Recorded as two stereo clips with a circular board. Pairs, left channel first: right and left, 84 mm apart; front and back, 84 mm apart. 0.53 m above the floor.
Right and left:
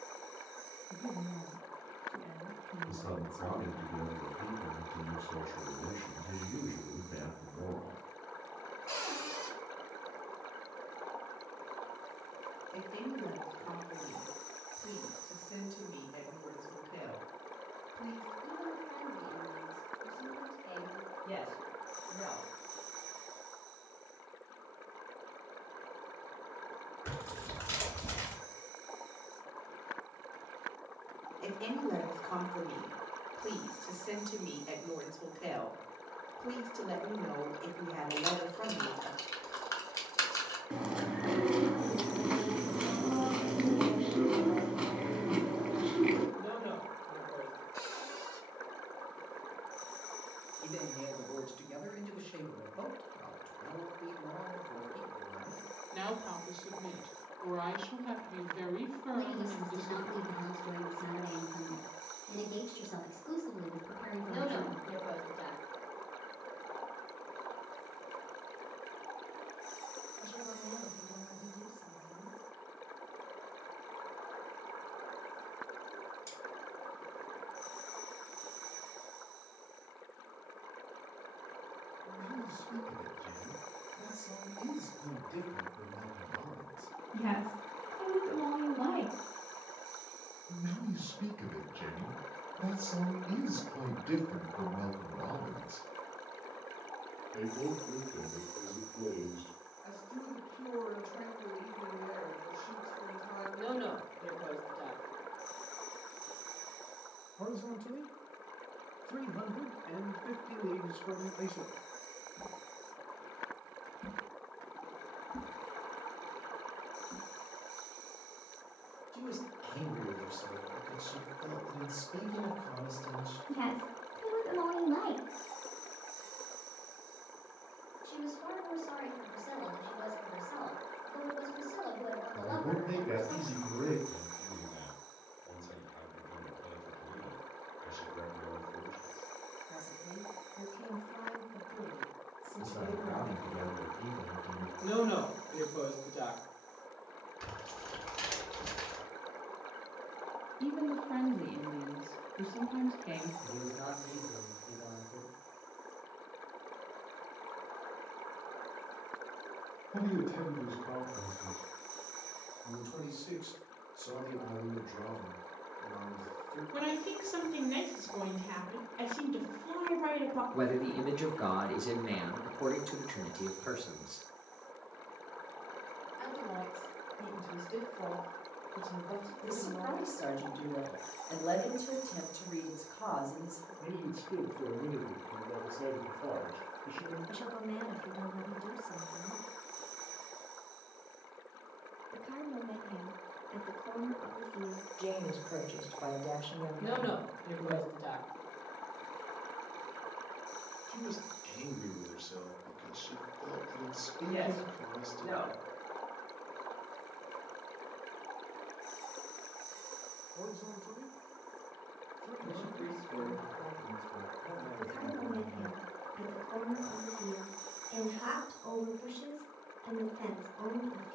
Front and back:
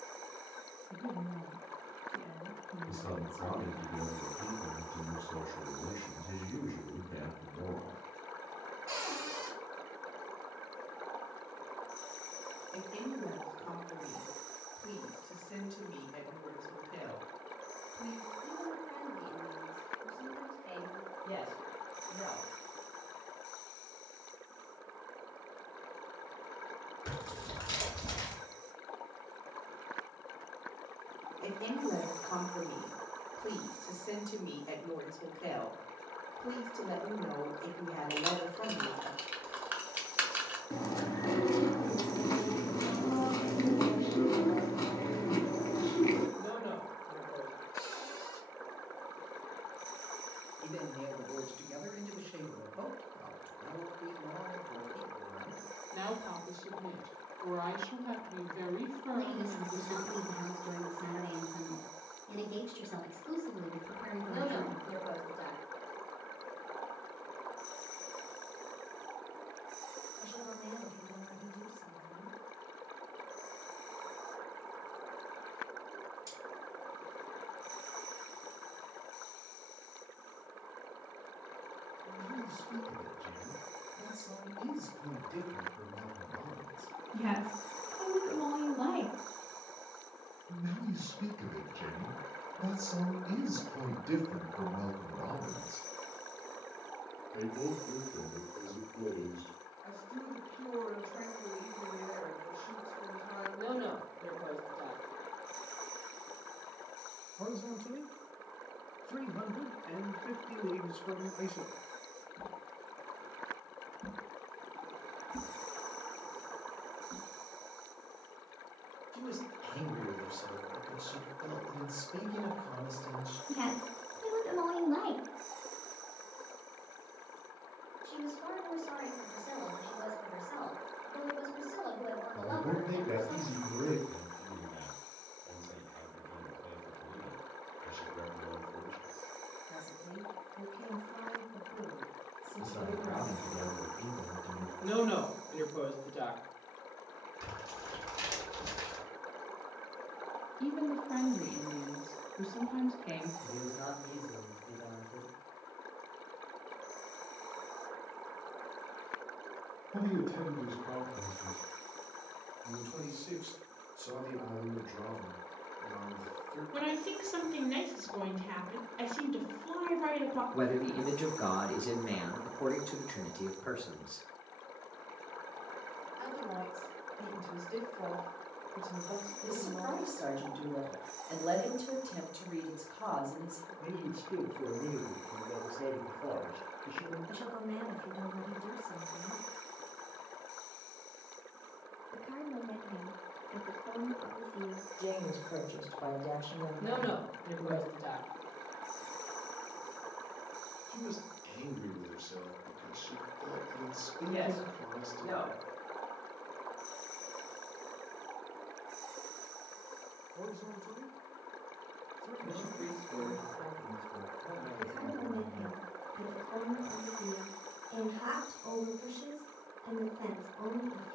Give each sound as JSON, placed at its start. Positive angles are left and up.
{"t": 0.9, "sound": "a woman speaking", "azimuth_deg": -20, "distance_m": 0.7}
{"t": 2.9, "sound": "a man speaking", "azimuth_deg": -45, "distance_m": 2.5}
{"t": 8.9, "sound": "a cupboard door", "azimuth_deg": -130, "distance_m": 2.5}
{"t": 12.7, "sound": "a woman speaking", "azimuth_deg": -75, "distance_m": 1.9}
{"t": 18.4, "sound": "a woman speaking", "azimuth_deg": -65, "distance_m": 2.5}
{"t": 21.2, "sound": "a man speaking", "azimuth_deg": -15, "distance_m": 2.0}
{"t": 27.1, "sound": "tearing paper", "azimuth_deg": -30, "distance_m": 1.9}
{"t": 31.4, "sound": "a woman speaking", "azimuth_deg": -10, "distance_m": 1.3}
{"t": 38.1, "sound": "keys jangling", "azimuth_deg": -120, "distance_m": 0.6}
{"t": 40.7, "sound": "chewing", "azimuth_deg": 15, "distance_m": 0.5}
{"t": 46.4, "sound": "a woman speaking", "azimuth_deg": -45, "distance_m": 2.0}
{"t": 47.7, "sound": "a cupboard door", "azimuth_deg": -45, "distance_m": 1.2}
{"t": 50.6, "sound": "a man speaking", "azimuth_deg": -150, "distance_m": 0.9}
{"t": 55.9, "sound": "a woman speaking", "azimuth_deg": 165, "distance_m": 0.9}
{"t": 59.1, "sound": "a woman speaking", "azimuth_deg": -125, "distance_m": 1.5}
{"t": 64.3, "sound": "a woman speaking", "azimuth_deg": -25, "distance_m": 1.0}
{"t": 70.2, "sound": "a woman speaking", "azimuth_deg": -75, "distance_m": 2.0}
{"t": 76.3, "sound": "cutlery clinking", "azimuth_deg": -145, "distance_m": 1.5}
{"t": 82.0, "sound": "a man speaking", "azimuth_deg": -140, "distance_m": 2.5}
{"t": 87.1, "sound": "a woman speaking", "azimuth_deg": -95, "distance_m": 0.8}
{"t": 90.5, "sound": "a man speaking", "azimuth_deg": 145, "distance_m": 1.0}
{"t": 97.3, "sound": "a man speaking", "azimuth_deg": -35, "distance_m": 1.8}
{"t": 99.8, "sound": "a woman speaking", "azimuth_deg": -65, "distance_m": 2.5}
{"t": 103.6, "sound": "a woman speaking", "azimuth_deg": 170, "distance_m": 1.4}
{"t": 107.4, "sound": "a man speaking", "azimuth_deg": -50, "distance_m": 0.7}
{"t": 112.4, "sound": "a whoosh", "azimuth_deg": -165, "distance_m": 1.0}
{"t": 119.1, "sound": "a man speaking", "azimuth_deg": -135, "distance_m": 1.2}
{"t": 123.5, "sound": "a woman speaking", "azimuth_deg": -75, "distance_m": 0.8}
{"t": 128.0, "sound": "a woman speaking", "azimuth_deg": -55, "distance_m": 2.5}
{"t": 132.3, "sound": "a man speaking", "azimuth_deg": 165, "distance_m": 1.5}
{"t": 134.1, "sound": "a man speaking", "azimuth_deg": -60, "distance_m": 2.5}
{"t": 139.7, "sound": "a woman speaking", "azimuth_deg": -50, "distance_m": 2.0}
{"t": 142.6, "sound": "a man speaking", "azimuth_deg": -40, "distance_m": 2.0}
{"t": 144.8, "sound": "a woman speaking", "azimuth_deg": -60, "distance_m": 1.0}
{"t": 147.4, "sound": "tearing paper", "azimuth_deg": -165, "distance_m": 1.3}
{"t": 150.6, "sound": "a woman speaking", "azimuth_deg": 55, "distance_m": 0.6}
{"t": 153.4, "sound": "a man speaking", "azimuth_deg": -50, "distance_m": 2.5}
{"t": 159.9, "sound": "a man speaking", "azimuth_deg": -130, "distance_m": 2.5}
{"t": 162.6, "sound": "a man speaking", "azimuth_deg": -125, "distance_m": 2.0}
{"t": 166.7, "sound": "a woman speaking", "azimuth_deg": 125, "distance_m": 0.9}
{"t": 170.5, "sound": "a man speaking", "azimuth_deg": 30, "distance_m": 0.7}
{"t": 176.2, "sound": "a woman speaking", "azimuth_deg": -150, "distance_m": 2.0}
{"t": 179.4, "sound": "a woman speaking", "azimuth_deg": -120, "distance_m": 1.6}
{"t": 183.8, "sound": "a man speaking", "azimuth_deg": 130, "distance_m": 1.2}
{"t": 187.3, "sound": "a woman speaking", "azimuth_deg": -155, "distance_m": 0.7}
{"t": 192.1, "sound": "a woman speaking", "azimuth_deg": 35, "distance_m": 0.6}
{"t": 195.0, "sound": "a woman speaking", "azimuth_deg": -10, "distance_m": 1.1}
{"t": 196.8, "sound": "a woman speaking", "azimuth_deg": -40, "distance_m": 0.9}
{"t": 200.9, "sound": "a man speaking", "azimuth_deg": -175, "distance_m": 1.2}
{"t": 204.3, "sound": "a man speaking", "azimuth_deg": -30, "distance_m": 1.8}
{"t": 210.3, "sound": "a man speaking", "azimuth_deg": 145, "distance_m": 0.9}
{"t": 212.4, "sound": "a man speaking", "azimuth_deg": -70, "distance_m": 1.3}
{"t": 214.8, "sound": "a woman speaking", "azimuth_deg": 160, "distance_m": 1.8}